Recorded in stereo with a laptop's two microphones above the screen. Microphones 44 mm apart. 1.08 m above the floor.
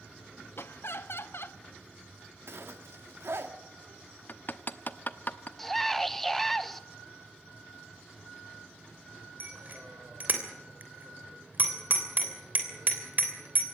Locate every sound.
0.6 s laughter: 65° left (ahead or behind), 0.5 m
2.5 s a zipper: 65° right (ahead or behind), 1.3 m
4.3 s hammering: 45° left (ahead or behind), 0.8 m
5.6 s a scream: 5° left (ahead or behind), 0.7 m
9.4 s a bicycle bell: 40° right (ahead or behind), 3 m